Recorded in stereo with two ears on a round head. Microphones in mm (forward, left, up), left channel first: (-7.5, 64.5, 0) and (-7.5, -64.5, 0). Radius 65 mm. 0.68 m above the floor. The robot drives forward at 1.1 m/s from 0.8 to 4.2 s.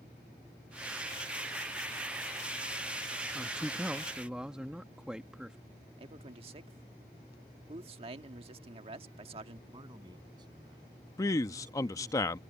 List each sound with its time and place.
3.4 s a man speaking: 5° right (ahead or behind)
6.0 s a man speaking: 40° right (ahead or behind)
9.7 s a man speaking: 30° right (ahead or behind)
11.2 s a man speaking: 20° left (ahead or behind)